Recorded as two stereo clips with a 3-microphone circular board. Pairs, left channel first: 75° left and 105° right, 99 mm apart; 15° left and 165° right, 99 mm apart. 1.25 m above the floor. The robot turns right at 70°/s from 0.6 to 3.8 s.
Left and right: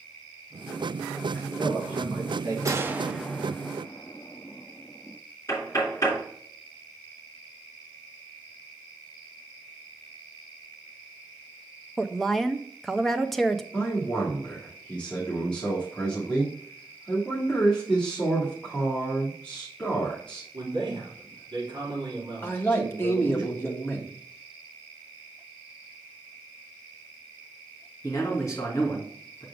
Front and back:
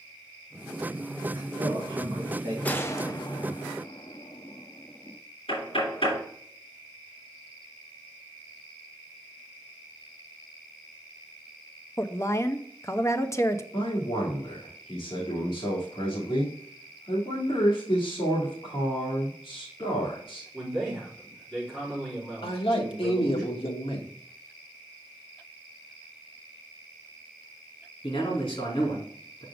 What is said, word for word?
Port Lyon, Colorado Territory. I wonder, he said to himself presently, I wonder if this sort of car starts. When they happen, they commonly amount I like amiable young men. He not only saw no one,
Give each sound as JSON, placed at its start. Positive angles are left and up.
{"t": 1.3, "sound": "a man speaking", "azimuth_deg": 150, "distance_m": 2.0}
{"t": 2.6, "sound": "a gunshot", "azimuth_deg": -55, "distance_m": 0.6}
{"t": 5.5, "sound": "knocking", "azimuth_deg": 20, "distance_m": 3.0}
{"t": 12.0, "sound": "a woman speaking", "azimuth_deg": -10, "distance_m": 0.5}
{"t": 13.7, "sound": "a man speaking", "azimuth_deg": -5, "distance_m": 2.5}
{"t": 20.5, "sound": "a man speaking", "azimuth_deg": -70, "distance_m": 4.0}
{"t": 22.4, "sound": "a man speaking", "azimuth_deg": 10, "distance_m": 1.3}
{"t": 28.0, "sound": "a man speaking", "azimuth_deg": 20, "distance_m": 2.5}